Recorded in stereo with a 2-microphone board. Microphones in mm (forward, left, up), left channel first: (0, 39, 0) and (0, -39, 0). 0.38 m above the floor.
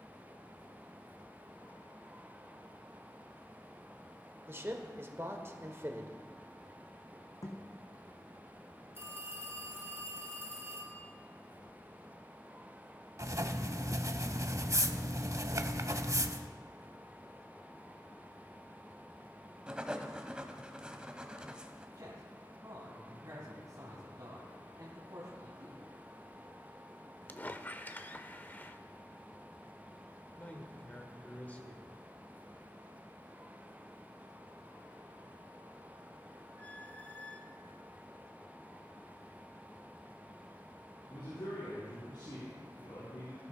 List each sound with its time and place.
4.5 s a man speaking: 30° right (ahead or behind), 1.2 m
7.4 s a thud: 45° left (ahead or behind), 2 m
8.9 s a phone ringing: 30° right (ahead or behind), 3.5 m
13.2 s writing: 45° right (ahead or behind), 0.6 m
19.7 s writing: 10° right (ahead or behind), 0.9 m
21.9 s a man speaking: 45° right (ahead or behind), 2 m
27.3 s a squeak: 25° left (ahead or behind), 0.6 m
30.3 s a man speaking: 20° left (ahead or behind), 1.4 m
36.6 s a squeak: 15° left (ahead or behind), 0.6 m
41.1 s a man speaking: 70° left (ahead or behind), 4 m